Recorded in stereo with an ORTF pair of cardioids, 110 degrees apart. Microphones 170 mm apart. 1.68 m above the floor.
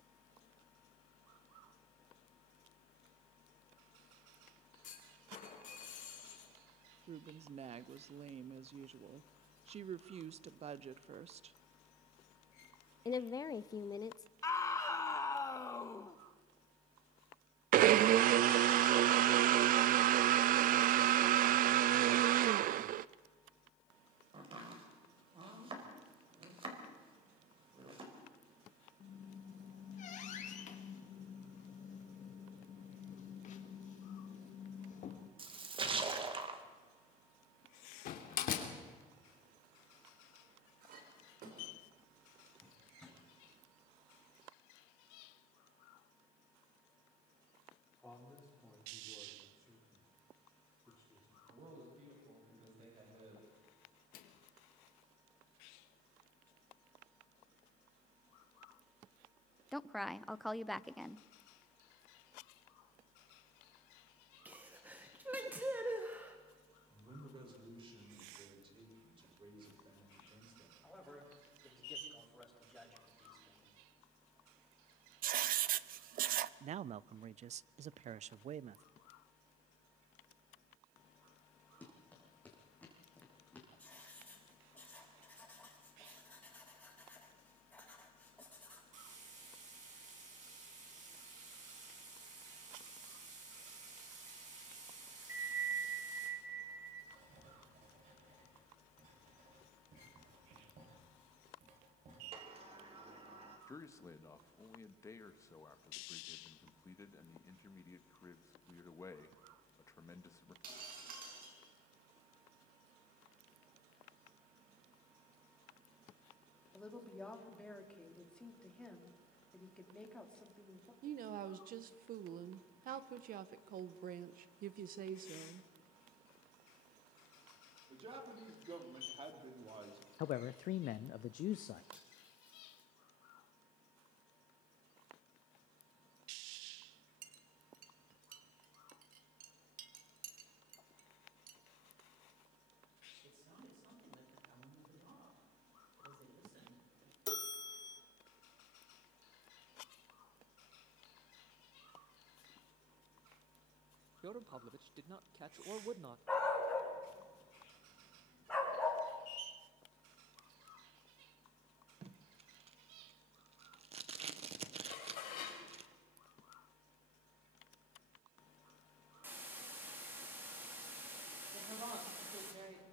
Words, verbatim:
Reuben's nag was lame as usual. She refused to budge at first. In a very few minutes... Ow! On this point, he was certain, which was the world is beautiful because they can live. Don't cry. I'll call you back again. When the resolution is there taken to raise a ban against them. However, it's difficult for us to judge these things. Now Malcolm Regis is a parish of Weymouth. Curiously enough, only a day or so after the bridge had been completed and the intermediate cribs cleared away, a tremendous... A little beyond the barricade, it seemed to him that he could make out something... You know, I was just fooling. I'll put you off at Cold Branch, if you say so. The Japanese government had been wise. However, three men of the Jews' side Fyodor Pavlovich did not catch or would not.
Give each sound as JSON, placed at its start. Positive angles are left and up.
{"t": 4.8, "sound": "a clunk", "azimuth_deg": 55, "distance_m": 5.5}
{"t": 7.1, "sound": "a woman speaking", "azimuth_deg": -45, "distance_m": 0.7}
{"t": 13.1, "sound": "a woman speaking", "azimuth_deg": 25, "distance_m": 0.6}
{"t": 14.4, "sound": "a scream", "azimuth_deg": 20, "distance_m": 1.9}
{"t": 17.7, "sound": "a blender", "azimuth_deg": -65, "distance_m": 0.5}
{"t": 24.3, "sound": "chopping", "azimuth_deg": -35, "distance_m": 5.0}
{"t": 29.0, "sound": "a squeak", "azimuth_deg": 55, "distance_m": 2.0}
{"t": 35.4, "sound": "a splash", "azimuth_deg": -35, "distance_m": 2.0}
{"t": 38.0, "sound": "a door slam", "azimuth_deg": 70, "distance_m": 3.0}
{"t": 40.8, "sound": "a clink", "azimuth_deg": -70, "distance_m": 4.5}
{"t": 42.6, "sound": "a drawer", "azimuth_deg": 0, "distance_m": 9.0}
{"t": 48.0, "sound": "a man speaking", "azimuth_deg": 0, "distance_m": 6.0}
{"t": 51.5, "sound": "a man speaking", "azimuth_deg": -50, "distance_m": 8.5}
{"t": 54.1, "sound": "a microwave", "azimuth_deg": 70, "distance_m": 1.9}
{"t": 59.7, "sound": "a woman speaking", "azimuth_deg": 0, "distance_m": 0.7}
{"t": 64.5, "sound": "a sneeze", "azimuth_deg": -10, "distance_m": 1.8}
{"t": 66.9, "sound": "a man speaking", "azimuth_deg": -35, "distance_m": 7.5}
{"t": 70.8, "sound": "a man speaking", "azimuth_deg": 0, "distance_m": 8.5}
{"t": 75.2, "sound": "writing", "azimuth_deg": -65, "distance_m": 0.7}
{"t": 76.6, "sound": "a man speaking", "azimuth_deg": -45, "distance_m": 0.5}
{"t": 81.8, "sound": "running footsteps", "azimuth_deg": 10, "distance_m": 6.0}
{"t": 83.8, "sound": "writing", "azimuth_deg": 10, "distance_m": 7.5}
{"t": 88.9, "sound": "frying", "azimuth_deg": -50, "distance_m": 7.0}
{"t": 95.3, "sound": "a bell", "azimuth_deg": -20, "distance_m": 8.0}
{"t": 97.1, "sound": "writing", "azimuth_deg": -55, "distance_m": 9.0}
{"t": 102.3, "sound": "a sliding door", "azimuth_deg": -40, "distance_m": 4.0}
{"t": 103.7, "sound": "a man speaking", "azimuth_deg": 20, "distance_m": 1.8}
{"t": 110.6, "sound": "breaking glass", "azimuth_deg": -65, "distance_m": 6.0}
{"t": 116.7, "sound": "a woman speaking", "azimuth_deg": 5, "distance_m": 4.0}
{"t": 121.0, "sound": "a woman speaking", "azimuth_deg": -70, "distance_m": 1.3}
{"t": 127.9, "sound": "a man speaking", "azimuth_deg": -35, "distance_m": 4.0}
{"t": 130.2, "sound": "a man speaking", "azimuth_deg": 55, "distance_m": 0.5}
{"t": 131.9, "sound": "cutlery clinking", "azimuth_deg": -10, "distance_m": 5.0}
{"t": 137.2, "sound": "a clink", "azimuth_deg": -65, "distance_m": 1.8}
{"t": 143.2, "sound": "a man speaking", "azimuth_deg": -65, "distance_m": 8.0}
{"t": 147.3, "sound": "a bell", "azimuth_deg": 25, "distance_m": 1.4}
{"t": 154.2, "sound": "a man speaking", "azimuth_deg": -30, "distance_m": 0.6}
{"t": 156.3, "sound": "a dog barking", "azimuth_deg": 5, "distance_m": 6.0}
{"t": 162.0, "sound": "tape being pulled", "azimuth_deg": -40, "distance_m": 1.2}
{"t": 164.9, "sound": "dishes clattering", "azimuth_deg": 70, "distance_m": 6.0}
{"t": 169.2, "sound": "a hiss", "azimuth_deg": -15, "distance_m": 3.5}
{"t": 171.5, "sound": "a woman speaking", "azimuth_deg": -40, "distance_m": 4.5}